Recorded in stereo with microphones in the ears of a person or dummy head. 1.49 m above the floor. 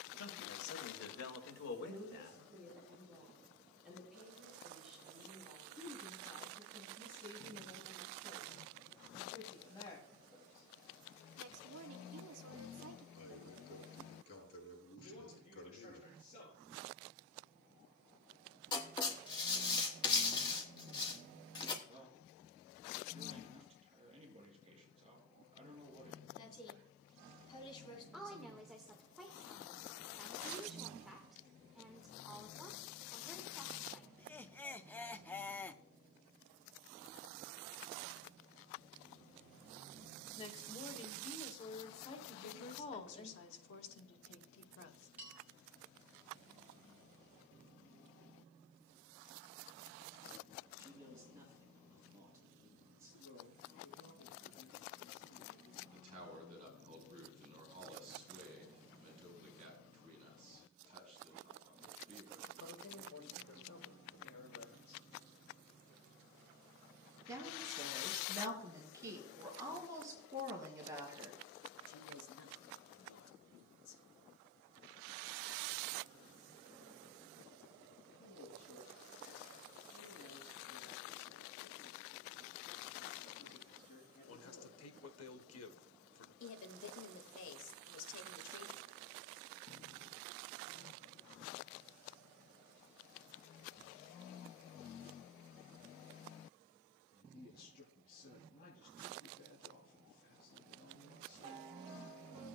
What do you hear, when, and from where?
0.2 s a man speaking: 85° left, 2 m; by 2.5 s 50° left (ahead or behind), 1.9 m
1.8 s a woman speaking: centre (ahead or behind), 7 m
5.8 s a woman speaking: 25° left (ahead or behind), 2.5 m
11.4 s a woman speaking: 85° right, 0.9 m
13.2 s a man speaking: 85° left, 6 m
15.0 s a man speaking: 40° left (ahead or behind), 5 m
18.7 s writing: 25° left (ahead or behind), 1.3 m
21.8 s a man speaking: 30° right (ahead or behind), 6 m
26.4 s a woman speaking: 30° left (ahead or behind), 3.5 m
28.1 s a woman speaking: centre (ahead or behind), 1.5 m
34.2 s laughter: 10° left (ahead or behind), 0.6 m
40.4 s a woman speaking: 35° left (ahead or behind), 1.5 m
42.3 s a woman speaking: 65° left (ahead or behind), 1.5 m
45.2 s a bell: 10° right (ahead or behind), 4 m
50.8 s a man speaking: 15° right (ahead or behind), 5.5 m
53.0 s a man speaking: 85° left, 4.5 m
55.9 s a man speaking: 30° right (ahead or behind), 5 m
62.5 s a man speaking: 60° left (ahead or behind), 6.5 m
67.3 s a woman speaking: 15° right (ahead or behind), 4 m
71.9 s a man speaking: 85° left, 4.5 m
78.2 s a man speaking: 40° left (ahead or behind), 7 m
84.3 s a man speaking: 80° left, 1.0 m
86.4 s a woman speaking: 75° left (ahead or behind), 1.8 m
97.1 s a man speaking: 60° left (ahead or behind), 3 m
101.4 s a piano: 35° right (ahead or behind), 3.5 m